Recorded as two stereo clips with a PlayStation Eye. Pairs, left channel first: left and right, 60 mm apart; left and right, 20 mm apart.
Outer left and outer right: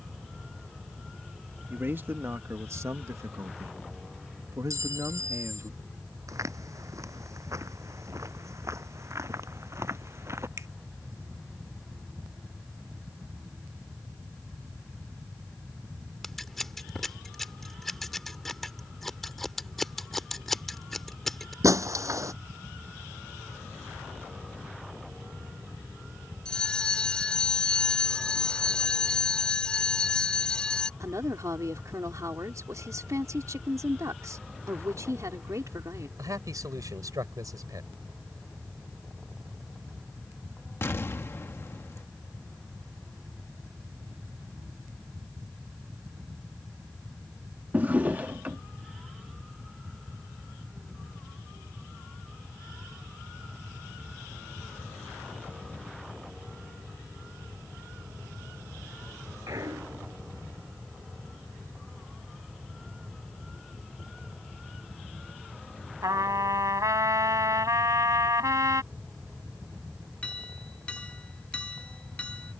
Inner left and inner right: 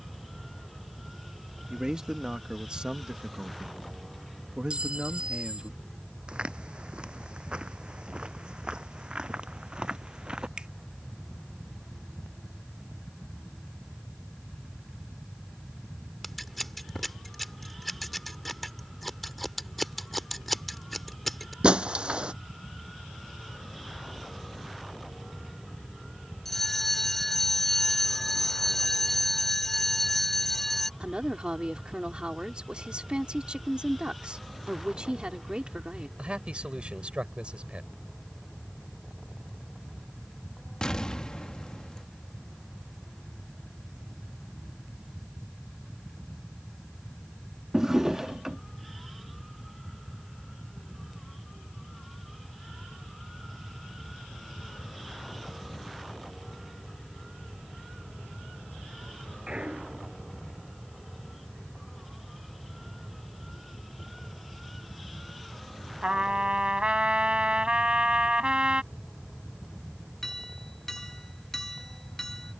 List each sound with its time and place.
1.7 s a man speaking: 35° right (ahead or behind); by 5.7 s 55° right (ahead or behind)
4.7 s a clink: 65° right (ahead or behind)
6.3 s footsteps: 65° right (ahead or behind); by 10.5 s 50° right (ahead or behind)
10.6 s a finger snap: 65° right (ahead or behind)
16.2 s scissors: 5° left (ahead or behind)
21.6 s breaking glass: 65° right (ahead or behind)
26.4 s a bell: 15° left (ahead or behind)
31.0 s a woman speaking: 65° right (ahead or behind)
36.2 s a man speaking: 90° right
40.8 s an explosion: 45° left (ahead or behind)
47.7 s a drawer: 30° right (ahead or behind)
59.5 s a clunk: 70° right (ahead or behind)
66.0 s a trumpet: 70° right (ahead or behind)
70.2 s a clink: 20° left (ahead or behind)